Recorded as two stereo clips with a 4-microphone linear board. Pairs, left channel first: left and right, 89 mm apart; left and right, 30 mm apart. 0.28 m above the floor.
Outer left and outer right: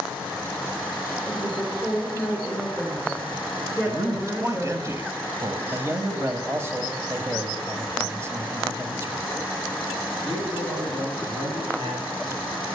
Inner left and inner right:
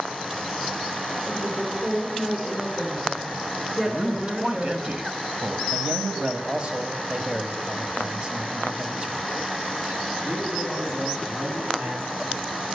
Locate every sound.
1.3 s a woman speaking: 20° right (ahead or behind), 3.5 m
3.9 s a man speaking: 35° right (ahead or behind), 1.4 m
5.7 s a man speaking: 30° right (ahead or behind), 1.2 m
10.2 s a man speaking: 55° right (ahead or behind), 2.5 m